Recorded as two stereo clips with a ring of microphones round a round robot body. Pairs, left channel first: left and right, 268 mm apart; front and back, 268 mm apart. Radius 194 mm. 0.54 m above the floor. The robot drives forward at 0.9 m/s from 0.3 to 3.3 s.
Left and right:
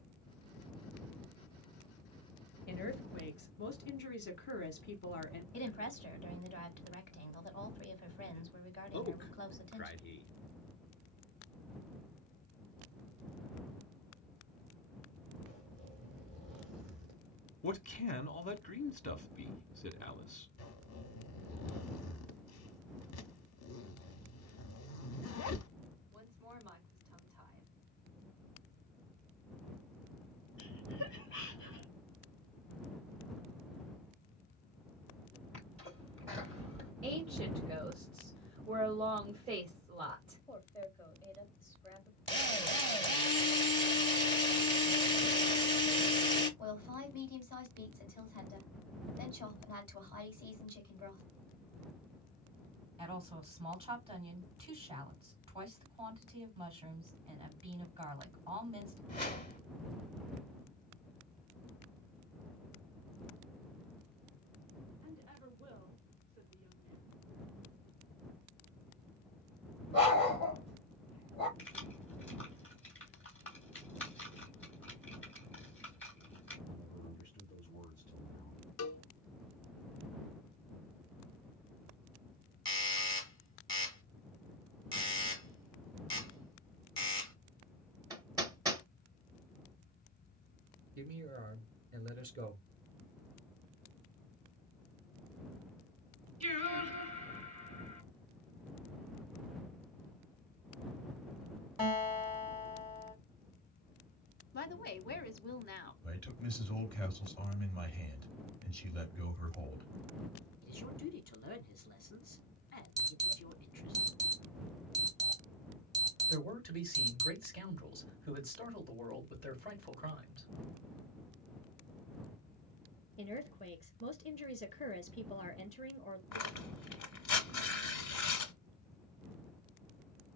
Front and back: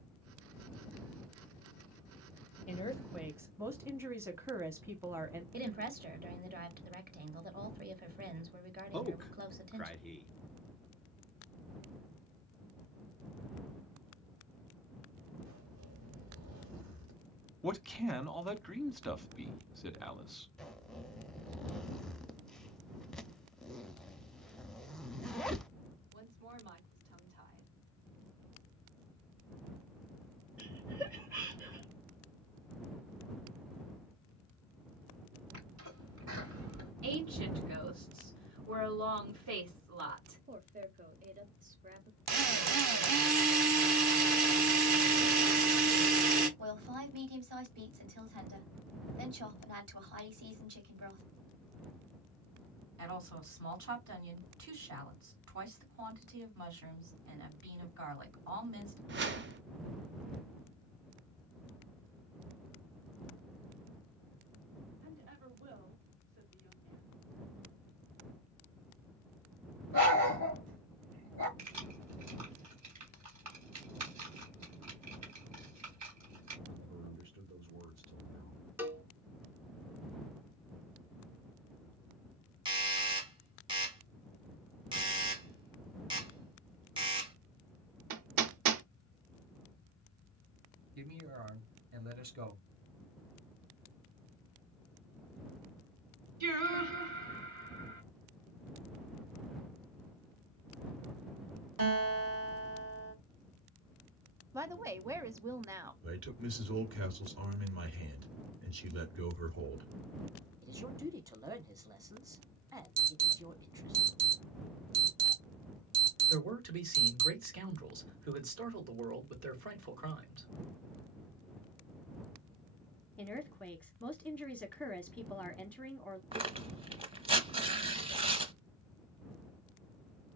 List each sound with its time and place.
2.7 s a woman speaking: 50° left, 1.1 m; by 5.4 s 105° left, 1.0 m
5.5 s a woman speaking: 145° left, 1.4 m
8.9 s a man speaking: 90° left, 1.0 m
15.4 s a zipper: 165° right, 1.9 m
17.6 s a man speaking: 90° left, 0.8 m
20.6 s a zipper: 90° left, 0.6 m
26.1 s a woman speaking: straight behind, 3.5 m
30.6 s laughter: 100° left, 1.6 m
35.5 s a sneeze: 160° right, 3.5 m
37.0 s a woman speaking: 155° right, 2 m
40.5 s a woman speaking: 160° left, 0.8 m
42.3 s a drill: 160° left, 1.1 m
46.6 s a woman speaking: 175° right, 4 m
53.0 s a woman speaking: 170° left, 3 m
59.1 s a whoosh: 155° left, 0.7 m
65.0 s a woman speaking: 160° right, 1.6 m
69.9 s a dog barking: 155° right, 3.5 m
71.6 s keys jangling: 165° left, 2.5 m
76.7 s a man speaking: straight behind, 1.7 m
78.8 s a cowbell: 95° left, 0.8 m
82.7 s a doorbell: 135° left, 1.3 m
88.1 s hammering: 175° left, 0.6 m
91.0 s a man speaking: 140° right, 1.0 m
96.4 s singing: 165° right, 3.5 m
101.8 s a guitar: 170° right, 2 m
104.5 s a woman speaking: 105° left, 0.7 m
106.0 s a man speaking: 165° left, 1.9 m
110.6 s a man speaking: 110° left, 1.0 m
113.0 s an alarm: straight behind, 1.2 m
116.3 s a man speaking: 175° left, 1.8 m
123.2 s a woman speaking: 80° left, 1.0 m
126.3 s tearing paper: 105° left, 0.9 m